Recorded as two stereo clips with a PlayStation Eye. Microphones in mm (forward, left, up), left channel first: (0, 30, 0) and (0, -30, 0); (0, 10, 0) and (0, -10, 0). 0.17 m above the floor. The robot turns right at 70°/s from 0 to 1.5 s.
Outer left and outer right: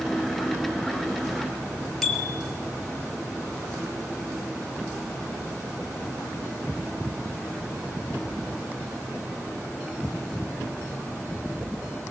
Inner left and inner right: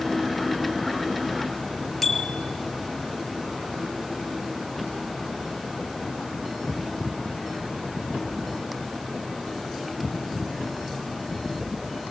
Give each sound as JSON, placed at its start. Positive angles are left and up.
{"t": 2.0, "sound": "a bicycle bell", "side_deg": 5, "distance_m": 2.5}